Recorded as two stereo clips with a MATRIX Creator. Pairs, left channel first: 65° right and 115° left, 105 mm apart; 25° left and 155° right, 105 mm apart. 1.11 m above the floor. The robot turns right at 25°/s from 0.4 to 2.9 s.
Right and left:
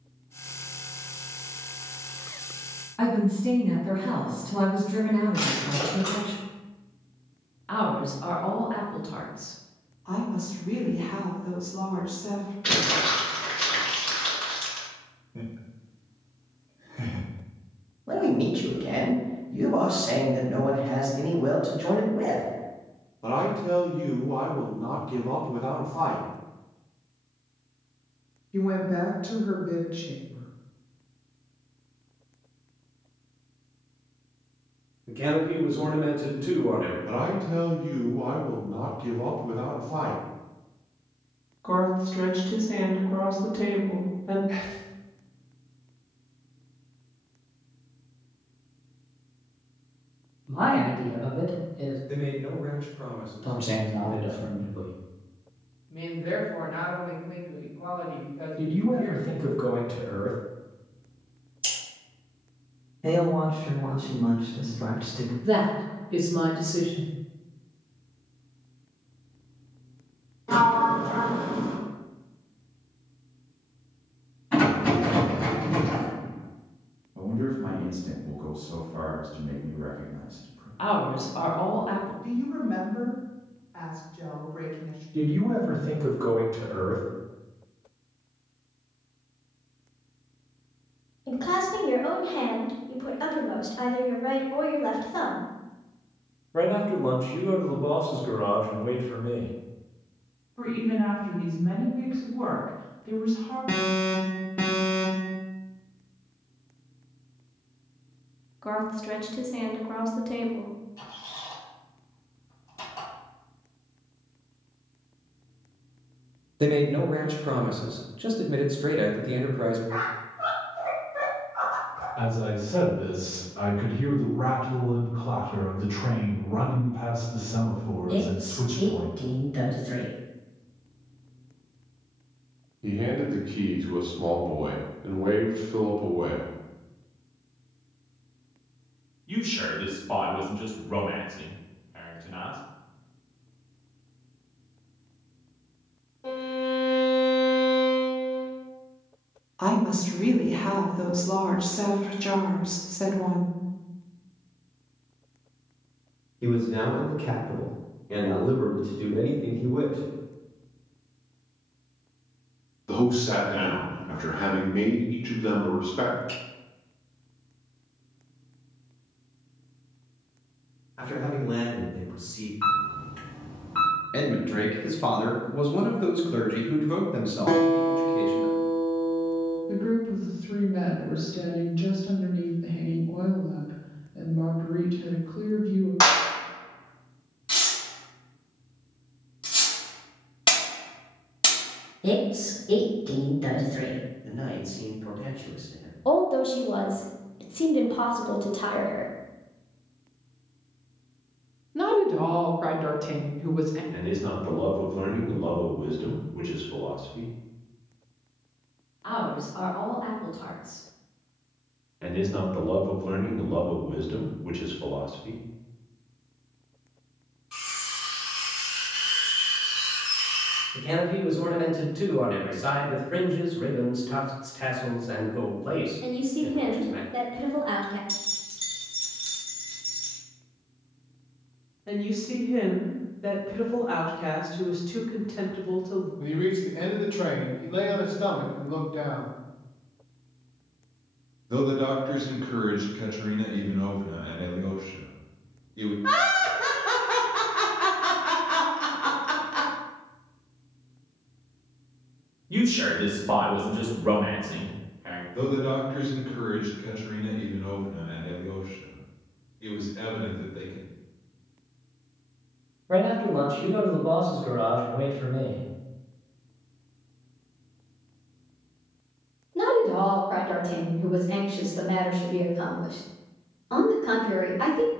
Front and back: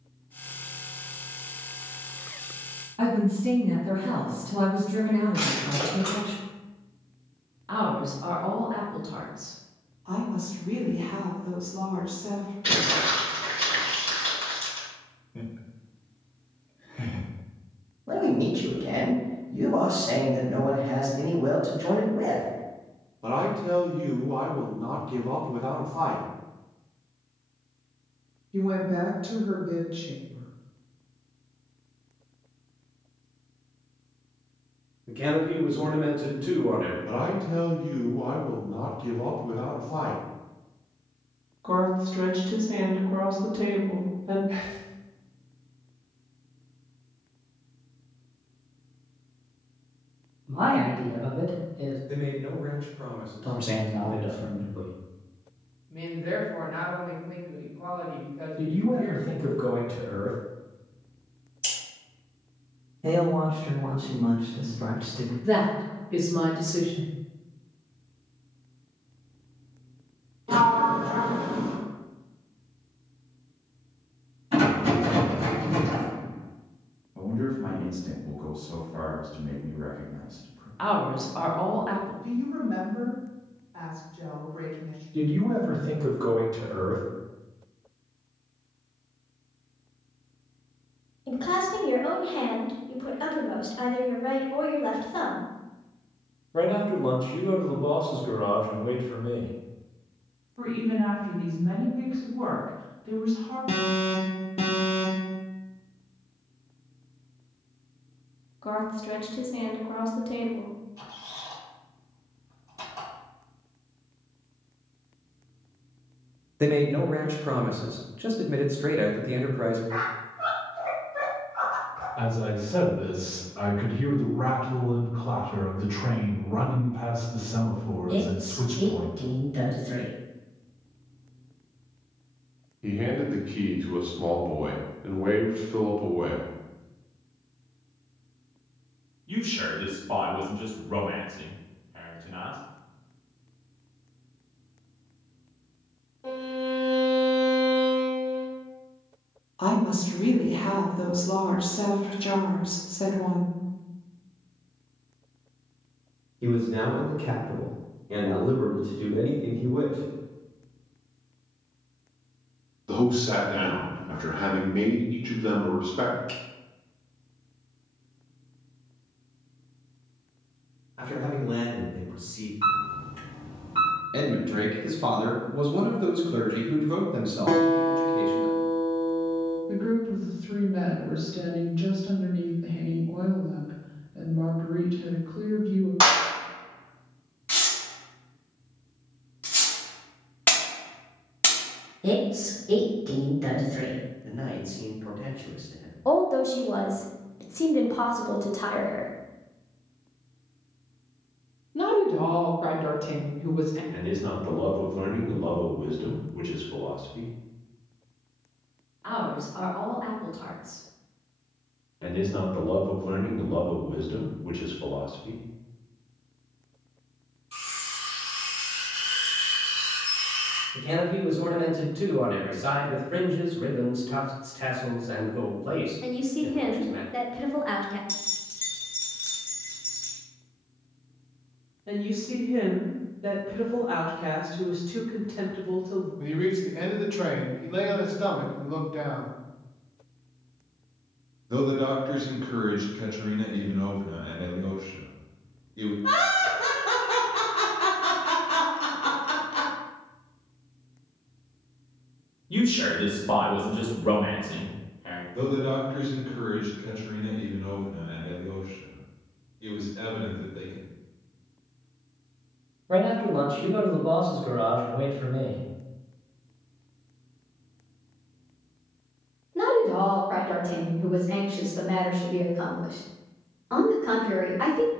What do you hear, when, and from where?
3.0 s a woman speaking: 145° right, 1.9 m
5.3 s crushing: 120° right, 1.3 m
7.7 s a woman speaking: 140° right, 0.8 m
10.1 s a woman speaking: 135° right, 1.8 m
12.6 s crumpling: 145° right, 1.8 m
15.3 s laughter: 90° left, 0.6 m
18.1 s a man speaking: 170° right, 0.8 m
23.2 s a man speaking: 120° right, 1.1 m
28.5 s a woman speaking: 140° right, 0.8 m
35.1 s a man speaking: 140° left, 0.7 m
37.0 s a man speaking: 60° left, 0.7 m
41.6 s a woman speaking: 135° right, 1.3 m
44.5 s whispering: 155° right, 0.9 m
50.5 s a man speaking: 145° right, 1.5 m
52.1 s a man speaking: 140° right, 1.8 m
53.4 s a man speaking: 75° right, 1.2 m
55.9 s a man speaking: 60° right, 0.7 m
58.6 s a man speaking: 145° right, 1.9 m
61.6 s scissors: 135° left, 1.3 m
63.0 s a man speaking: 150° right, 1.2 m
65.4 s a woman speaking: 140° left, 1.1 m
70.5 s a sliding door: 130° right, 1.0 m
74.5 s a rattle: 140° right, 1.9 m
77.2 s a man speaking: 110° left, 0.8 m
80.8 s a woman speaking: 65° right, 0.6 m
82.2 s a woman speaking: 140° right, 1.5 m
85.1 s a man speaking: 160° left, 0.9 m
91.3 s a woman speaking: 15° right, 0.7 m
96.5 s a man speaking: 5° right, 0.6 m
100.6 s a woman speaking: 145° right, 1.4 m
103.7 s an alarm: 10° left, 0.6 m
108.6 s a woman speaking: 20° left, 0.5 m
111.0 s a squeak: 115° right, 1.6 m
116.6 s a man speaking: 135° left, 0.5 m
119.9 s a squeak: 165° left, 1.2 m
122.2 s a man speaking: 55° right, 0.9 m
128.1 s a woman speaking: 145° right, 1.8 m
132.8 s a man speaking: 130° left, 0.6 m
139.3 s a man speaking: 140° right, 1.9 m
146.2 s a violin: 20° right, 0.9 m
149.6 s a woman speaking: 15° left, 0.5 m
156.4 s a man speaking: 140° right, 1.5 m
162.9 s a man speaking: 125° right, 1.2 m
166.3 s a finger snap: 60° right, 1.1 m
171.0 s a man speaking: 130° right, 1.6 m
172.6 s a camera shutter: 145° right, 1.5 m
174.1 s a man speaking: 140° right, 0.7 m
177.5 s a guitar: 110° right, 0.9 m
179.7 s a woman speaking: 85° right, 1.5 m
186.0 s a clap: 120° right, 1.4 m
187.5 s tearing paper: 45° right, 0.7 m
192.0 s a woman speaking: 65° right, 1.0 m
194.2 s a man speaking: 90° right, 1.2 m
196.1 s a woman speaking: 40° right, 0.5 m
201.8 s a woman speaking: 25° left, 0.6 m
203.9 s a man speaking: 120° right, 1.3 m
209.0 s a woman speaking: 100° right, 1.4 m
212.0 s a man speaking: 35° left, 0.8 m
217.5 s cutlery clinking: 160° right, 1.4 m
220.7 s a man speaking: 160° right, 1.2 m
226.0 s a woman speaking: 105° left, 0.6 m
228.1 s keys jangling: 90° left, 0.6 m
231.9 s a woman speaking: 150° right, 1.2 m
236.2 s a man speaking: 70° right, 0.8 m
241.5 s a man speaking: 155° left, 0.6 m
246.0 s laughter: 10° left, 0.7 m
252.5 s a man speaking: 50° left, 0.6 m
255.3 s a man speaking: 135° right, 1.6 m
262.9 s a man speaking: 170° left, 1.1 m
269.6 s a woman speaking: 85° right, 1.3 m